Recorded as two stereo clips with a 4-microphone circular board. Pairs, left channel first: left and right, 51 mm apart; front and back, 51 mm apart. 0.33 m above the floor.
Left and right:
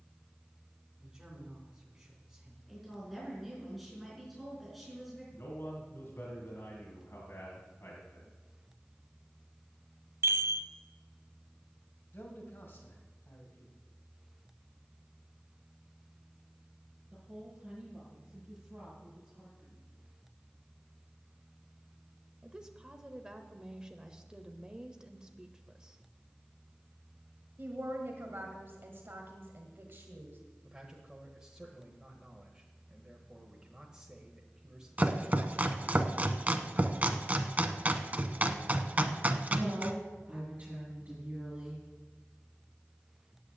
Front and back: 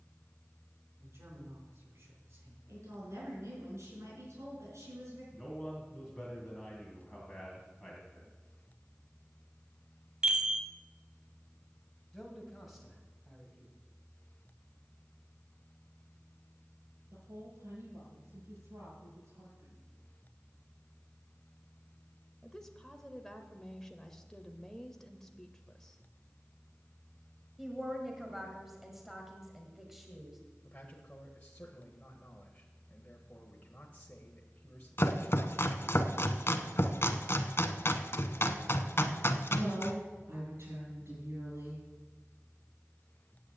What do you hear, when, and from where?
1.0 s a man speaking: 170° right, 3 m
2.7 s a woman speaking: straight behind, 4 m
5.3 s a man speaking: 90° left, 2.5 m
10.2 s a chime: 110° right, 0.8 m
12.1 s a man speaking: 90° left, 2.5 m
17.1 s a woman speaking: 170° right, 6 m
22.4 s a woman speaking: 60° right, 0.8 m
27.6 s a woman speaking: 100° right, 1.6 m
30.6 s a man speaking: 35° right, 1.4 m
35.0 s chopping: 35° right, 0.8 m
39.5 s a woman speaking: 150° right, 5.5 m